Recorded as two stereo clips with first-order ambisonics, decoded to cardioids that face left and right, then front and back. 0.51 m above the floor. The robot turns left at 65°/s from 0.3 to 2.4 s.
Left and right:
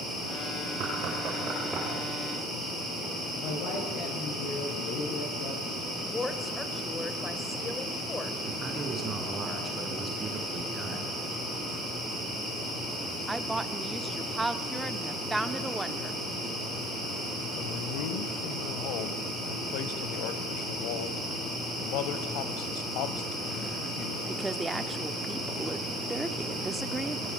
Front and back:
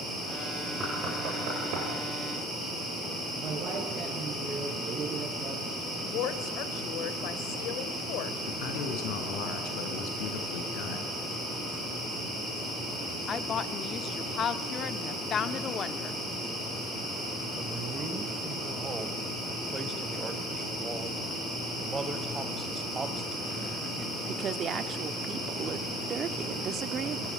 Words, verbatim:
Warts are cured by stealing pork. It was not large, but it was beautifully cut. I bought and used your pile cure and have found it a wonder. When removed from her home and placed on the artificial wall, the mother Thomas's obstinate. Because the actual people look dirty and disagreeable.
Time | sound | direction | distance
0.8 | knocking | 115° right | 8.5 m
3.4 | a woman speaking | 115° left | 9 m
6.1 | a woman speaking | 15° left | 2.5 m
8.4 | a man speaking | 15° right | 5.5 m
13.3 | a woman speaking | 15° right | 0.9 m
17.5 | a man speaking | 105° left | 2 m
24.3 | a woman speaking | 165° right | 1.0 m